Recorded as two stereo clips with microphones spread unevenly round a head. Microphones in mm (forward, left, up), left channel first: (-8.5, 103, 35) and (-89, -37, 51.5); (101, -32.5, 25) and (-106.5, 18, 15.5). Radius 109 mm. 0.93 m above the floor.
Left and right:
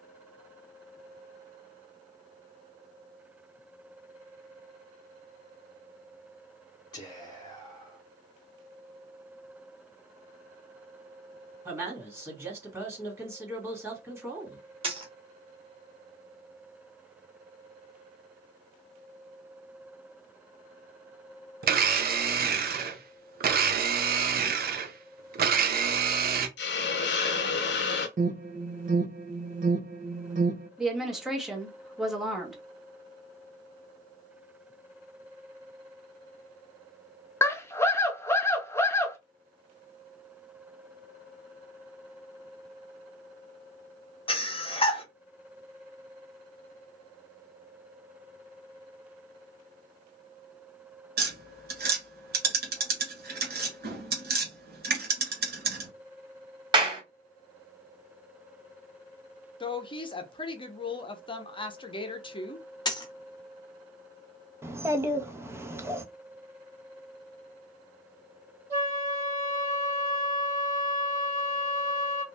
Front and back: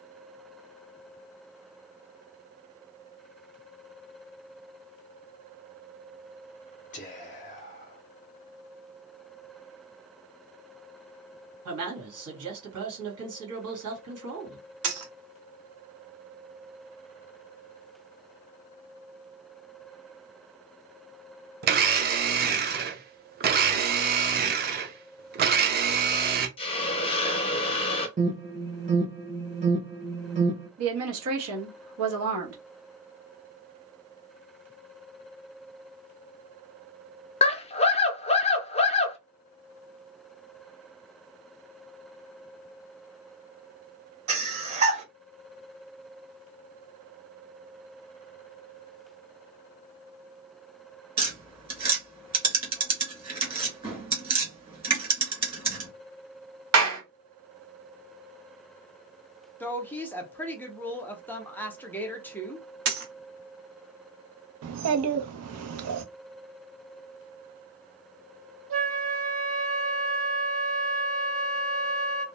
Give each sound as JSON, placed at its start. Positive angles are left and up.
{"t": 6.9, "sound": "whispering", "azimuth_deg": 20, "distance_m": 0.7}
{"t": 11.7, "sound": "a man speaking", "azimuth_deg": 165, "distance_m": 1.8}
{"t": 14.8, "sound": "a dropped coin", "azimuth_deg": -175, "distance_m": 1.3}
{"t": 21.6, "sound": "a blender", "azimuth_deg": -150, "distance_m": 0.6}
{"t": 26.6, "sound": "a hiss", "azimuth_deg": 55, "distance_m": 0.5}
{"t": 28.2, "sound": "an alarm", "azimuth_deg": -145, "distance_m": 1.0}
{"t": 30.8, "sound": "a woman speaking", "azimuth_deg": 150, "distance_m": 1.2}
{"t": 37.4, "sound": "a scream", "azimuth_deg": 15, "distance_m": 0.6}
{"t": 44.3, "sound": "breathing", "azimuth_deg": 110, "distance_m": 0.8}
{"t": 51.2, "sound": "tapping", "azimuth_deg": -130, "distance_m": 1.6}
{"t": 56.7, "sound": "a clap", "azimuth_deg": 175, "distance_m": 1.6}
{"t": 59.6, "sound": "a woman speaking", "azimuth_deg": 65, "distance_m": 0.7}
{"t": 62.9, "sound": "a dropped coin", "azimuth_deg": 125, "distance_m": 0.9}
{"t": 64.6, "sound": "a child speaking", "azimuth_deg": 165, "distance_m": 0.8}
{"t": 68.7, "sound": "a flute", "azimuth_deg": 165, "distance_m": 1.7}